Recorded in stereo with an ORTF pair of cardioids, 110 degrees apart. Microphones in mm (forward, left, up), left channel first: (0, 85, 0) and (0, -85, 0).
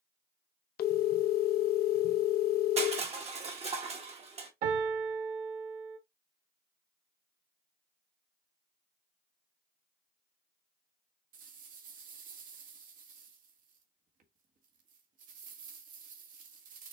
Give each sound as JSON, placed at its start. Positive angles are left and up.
{"t": 0.8, "sound": "a phone ringing", "azimuth_deg": 65, "distance_m": 0.8}
{"t": 2.8, "sound": "crushing", "azimuth_deg": -40, "distance_m": 1.6}
{"t": 4.6, "sound": "a piano", "azimuth_deg": -65, "distance_m": 2.5}
{"t": 11.3, "sound": "a rattle", "azimuth_deg": -55, "distance_m": 1.7}